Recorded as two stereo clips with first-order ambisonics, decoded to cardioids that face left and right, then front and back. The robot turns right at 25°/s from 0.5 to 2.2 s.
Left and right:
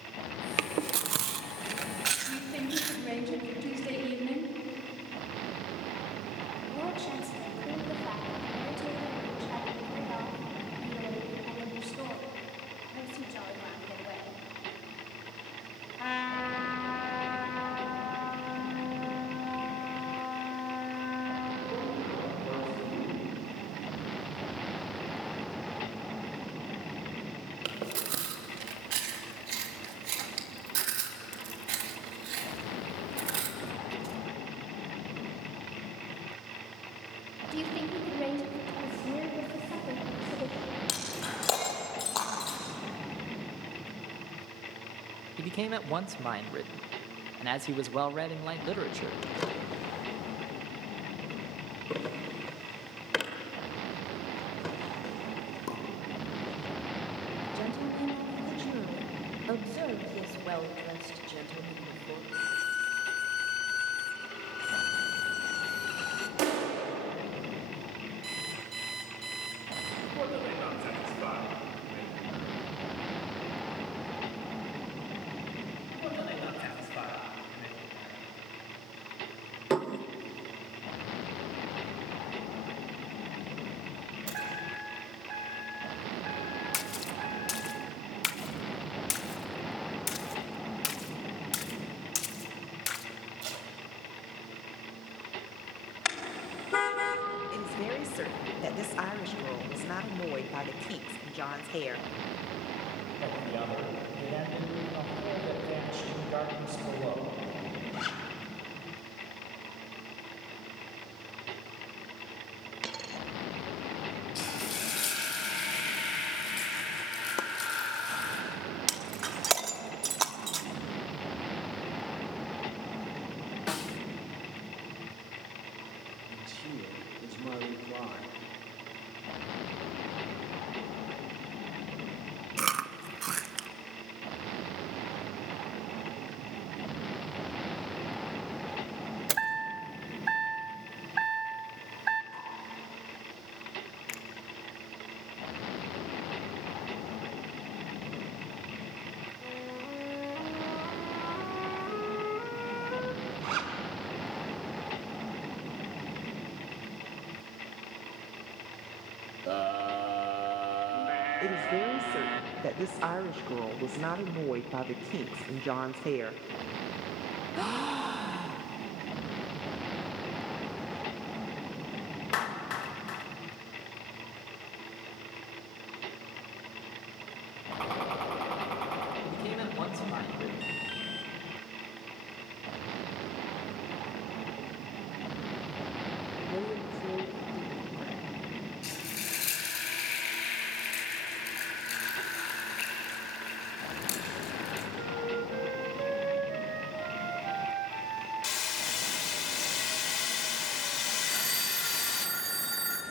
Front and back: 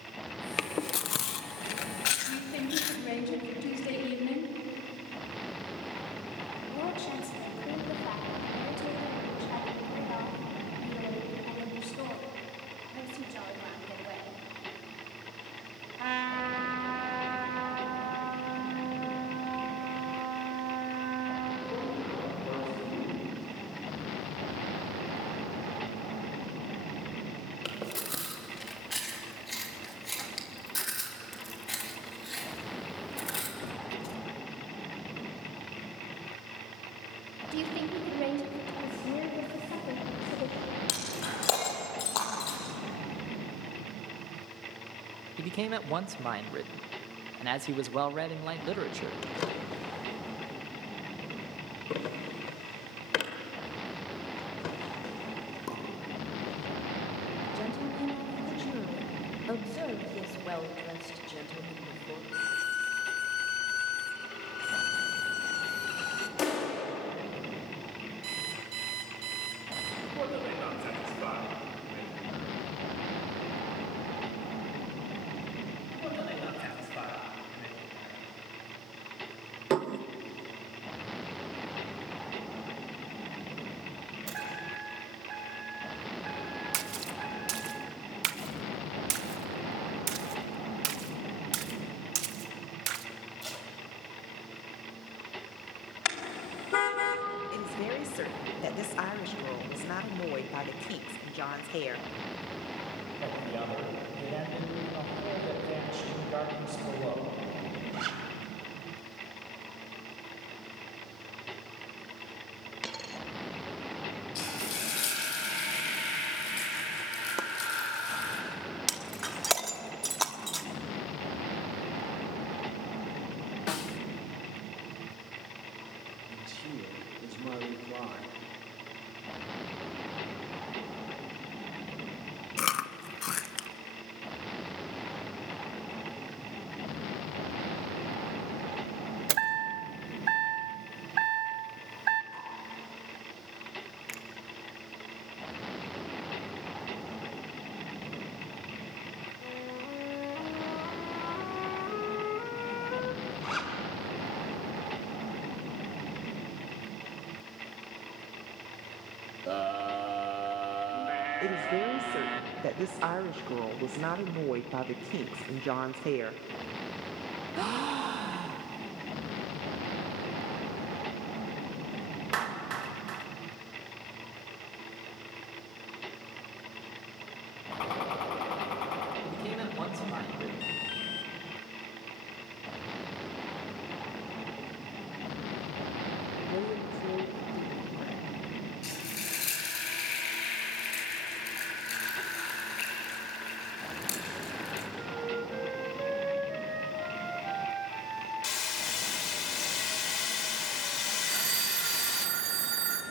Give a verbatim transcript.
Do you think we could arrange it for Tuesday evening? Lord Chancellor claimed the fact that the irritated image had been cleared off, mutilated, and then restored. I was too jolly not to get away. Do you think we could arrange it as near as the supper He became at once mind-ridden, and as he was well-read in light literature, Gentlemen of the jury, observe this well-dressed gentleman before you. Very certain that this Irish girl was not annoyed by the kinks in John's hair. Like the other, it had been a hole that vanished in the darkness below. My reply. It is very certain that this Irish girl was not annoyed by the kinks in John's hair. He became at once mind-ridden.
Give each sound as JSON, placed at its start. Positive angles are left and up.
{"t": 0.6, "sound": "chewing", "azimuth_deg": -65, "distance_m": 1.4}
{"t": 2.2, "sound": "a woman speaking", "azimuth_deg": -10, "distance_m": 4.5}
{"t": 6.7, "sound": "a woman speaking", "azimuth_deg": -10, "distance_m": 4.5}
{"t": 12.9, "sound": "a woman speaking", "azimuth_deg": 130, "distance_m": 4.5}
{"t": 16.0, "sound": "a trumpet", "azimuth_deg": 155, "distance_m": 9.0}
{"t": 21.7, "sound": "a man speaking", "azimuth_deg": -35, "distance_m": 7.0}
{"t": 27.6, "sound": "chewing", "azimuth_deg": -90, "distance_m": 3.0}
{"t": 33.6, "sound": "a squeak", "azimuth_deg": -35, "distance_m": 2.5}
{"t": 37.5, "sound": "a woman speaking", "azimuth_deg": 180, "distance_m": 4.0}
{"t": 38.8, "sound": "a woman speaking", "azimuth_deg": 15, "distance_m": 3.5}
{"t": 40.9, "sound": "breaking glass", "azimuth_deg": 25, "distance_m": 6.0}
{"t": 45.4, "sound": "a man speaking", "azimuth_deg": -140, "distance_m": 0.9}
{"t": 49.2, "sound": "a drawer", "azimuth_deg": 10, "distance_m": 1.8}
{"t": 55.7, "sound": "a pop", "azimuth_deg": 50, "distance_m": 4.0}
{"t": 57.5, "sound": "a woman speaking", "azimuth_deg": -80, "distance_m": 3.0}
{"t": 62.3, "sound": "a violin", "azimuth_deg": 40, "distance_m": 1.5}
{"t": 66.4, "sound": "a clap", "azimuth_deg": -60, "distance_m": 3.0}
{"t": 68.2, "sound": "an alarm clock", "azimuth_deg": -155, "distance_m": 6.0}
{"t": 70.0, "sound": "a man speaking", "azimuth_deg": -130, "distance_m": 7.5}
{"t": 75.9, "sound": "a man speaking", "azimuth_deg": 65, "distance_m": 10.0}
{"t": 79.7, "sound": "dishes clattering", "azimuth_deg": -150, "distance_m": 0.9}
{"t": 84.3, "sound": "a chime", "azimuth_deg": -115, "distance_m": 7.5}
{"t": 86.7, "sound": "a splash", "azimuth_deg": 150, "distance_m": 1.2}
{"t": 93.4, "sound": "tape being pulled", "azimuth_deg": -85, "distance_m": 3.0}
{"t": 96.0, "sound": "a car horn", "azimuth_deg": 30, "distance_m": 2.0}
{"t": 97.5, "sound": "a woman speaking", "azimuth_deg": 25, "distance_m": 1.8}
{"t": 103.2, "sound": "a man speaking", "azimuth_deg": -115, "distance_m": 8.0}
{"t": 107.9, "sound": "a zipper", "azimuth_deg": 145, "distance_m": 2.5}
{"t": 112.8, "sound": "a dropped coin", "azimuth_deg": -100, "distance_m": 1.1}
{"t": 114.3, "sound": "frying", "azimuth_deg": 25, "distance_m": 9.5}
{"t": 117.4, "sound": "chopping", "azimuth_deg": 120, "distance_m": 1.2}
{"t": 118.9, "sound": "breaking glass", "azimuth_deg": -100, "distance_m": 1.3}
{"t": 123.7, "sound": "a snare drum", "azimuth_deg": 25, "distance_m": 1.1}
{"t": 126.3, "sound": "a man speaking", "azimuth_deg": -140, "distance_m": 2.5}
{"t": 132.6, "sound": "chewing", "azimuth_deg": -40, "distance_m": 0.6}
{"t": 139.3, "sound": "a chime", "azimuth_deg": -155, "distance_m": 0.8}
{"t": 142.3, "sound": "a whoosh", "azimuth_deg": 40, "distance_m": 7.5}
{"t": 144.1, "sound": "a finger snap", "azimuth_deg": 75, "distance_m": 1.0}
{"t": 149.4, "sound": "a flute", "azimuth_deg": 25, "distance_m": 0.9}
{"t": 153.4, "sound": "a zipper", "azimuth_deg": -80, "distance_m": 3.0}
{"t": 159.5, "sound": "a scream", "azimuth_deg": -125, "distance_m": 1.1}
{"t": 161.4, "sound": "a woman speaking", "azimuth_deg": -150, "distance_m": 0.9}
{"t": 167.6, "sound": "a gasp", "azimuth_deg": -165, "distance_m": 0.9}
{"t": 172.3, "sound": "a clap", "azimuth_deg": 130, "distance_m": 2.5}
{"t": 177.7, "sound": "a gunshot", "azimuth_deg": -25, "distance_m": 4.0}
{"t": 179.2, "sound": "a man speaking", "azimuth_deg": 100, "distance_m": 5.0}
{"t": 180.6, "sound": "an alarm", "azimuth_deg": 5, "distance_m": 2.0}
{"t": 186.5, "sound": "a woman speaking", "azimuth_deg": 10, "distance_m": 1.1}
{"t": 188.8, "sound": "frying", "azimuth_deg": 45, "distance_m": 6.5}
{"t": 195.0, "sound": "a flute", "azimuth_deg": -110, "distance_m": 4.0}
{"t": 198.4, "sound": "hammering", "azimuth_deg": 45, "distance_m": 3.0}
{"t": 201.3, "sound": "a phone ringing", "azimuth_deg": -160, "distance_m": 3.5}